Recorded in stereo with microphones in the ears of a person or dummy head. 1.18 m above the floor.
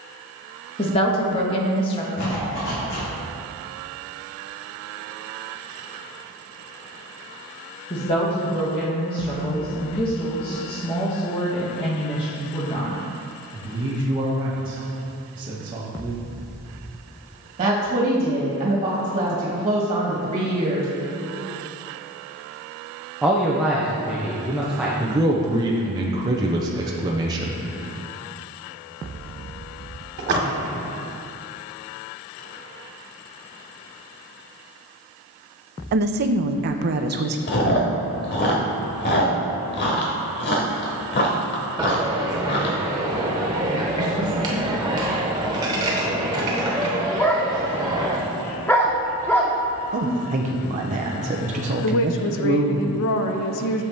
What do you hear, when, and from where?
0.8 s a woman speaking: 25° left (ahead or behind), 1.3 m
2.2 s a zipper: 55° left (ahead or behind), 2 m
7.9 s a woman speaking: 20° left (ahead or behind), 1.2 m
13.5 s a man speaking: 20° right (ahead or behind), 1.7 m
17.6 s a woman speaking: 30° right (ahead or behind), 2.5 m
23.2 s a man speaking: 5° right (ahead or behind), 0.8 m
25.0 s a man speaking: 20° right (ahead or behind), 0.7 m
30.2 s a splash: 60° right (ahead or behind), 1.8 m
35.9 s a woman speaking: 45° right (ahead or behind), 0.5 m
37.5 s chewing: 50° left (ahead or behind), 1.3 m
41.8 s a dropped coin: 20° right (ahead or behind), 1.0 m
47.2 s a dog barking: 15° left (ahead or behind), 0.8 m
49.9 s a man speaking: 35° right (ahead or behind), 0.7 m
51.8 s a woman speaking: 70° left (ahead or behind), 0.7 m